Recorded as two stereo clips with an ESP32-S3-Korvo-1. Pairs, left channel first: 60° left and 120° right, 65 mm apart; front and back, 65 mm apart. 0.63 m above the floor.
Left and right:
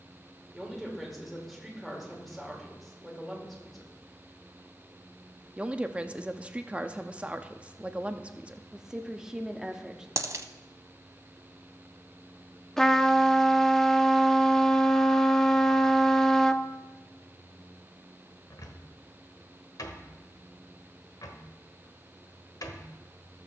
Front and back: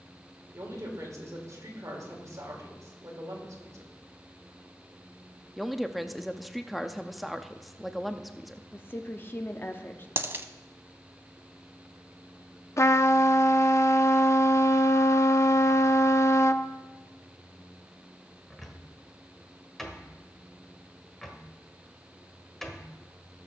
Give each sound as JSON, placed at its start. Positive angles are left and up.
{"t": 0.5, "sound": "a woman speaking", "azimuth_deg": 150, "distance_m": 2.5}
{"t": 5.6, "sound": "a woman speaking", "azimuth_deg": -90, "distance_m": 0.6}
{"t": 8.7, "sound": "a woman speaking", "azimuth_deg": -45, "distance_m": 0.9}
{"t": 10.2, "sound": "a dropped coin", "azimuth_deg": -135, "distance_m": 0.7}
{"t": 12.8, "sound": "a trumpet", "azimuth_deg": -20, "distance_m": 0.5}
{"t": 18.5, "sound": "a cupboard door", "azimuth_deg": 85, "distance_m": 1.2}